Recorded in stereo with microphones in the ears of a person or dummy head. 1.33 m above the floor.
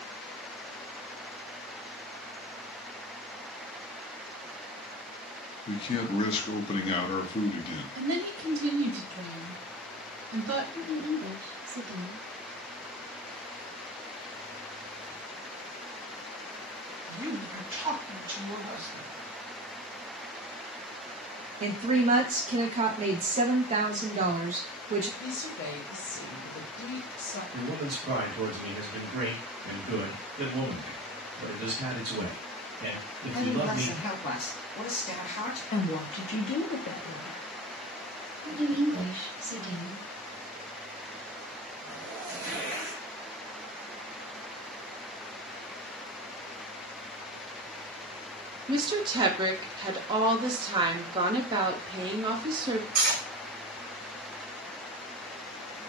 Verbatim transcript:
We can't risk opening out our food again. And then he continued to dream, and thought he remembered. Sit down. You were talking to your husband. In three months, Kennicott made seven thousand dollars, which... He surveyed the scene with a deep sigh. The woman's pride towards me has been great and good, good womanly, but it has had its way. And if and you love me... help us. What a stout heart. And what did you do with that woman? I do English. Sit down. Mister Tebrick had all this time gone about paying off his servants.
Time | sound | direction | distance
5.7 | a man speaking | 30° left (ahead or behind) | 0.8 m
8.0 | a woman speaking | 85° right | 1.4 m
10.7 | a woman speaking | 50° right (ahead or behind) | 0.9 m
17.1 | a woman speaking | 20° right (ahead or behind) | 1.7 m
21.6 | a woman speaking | 30° right (ahead or behind) | 0.9 m
25.2 | a woman speaking | 65° left (ahead or behind) | 1.3 m
27.5 | a man speaking | 35° right (ahead or behind) | 1.3 m
33.3 | a man speaking | 35° left (ahead or behind) | 1.0 m
35.7 | a woman speaking | 45° left (ahead or behind) | 0.7 m
38.4 | a woman speaking | 35° right (ahead or behind) | 2.5 m
41.8 | a zipper | 60° right (ahead or behind) | 2.5 m
48.7 | a woman speaking | 30° right (ahead or behind) | 0.7 m
53.0 | cutlery clinking | 50° right (ahead or behind) | 1.7 m